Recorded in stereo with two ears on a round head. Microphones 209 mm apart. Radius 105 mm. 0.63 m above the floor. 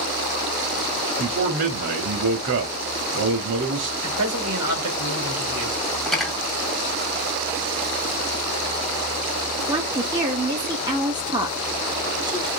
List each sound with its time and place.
1.2 s a man speaking: 55° right (ahead or behind), 1.1 m
4.0 s a man speaking: 70° right (ahead or behind), 2 m
6.1 s cutlery clinking: centre (ahead or behind), 1.8 m
9.7 s a woman speaking: 20° right (ahead or behind), 1.1 m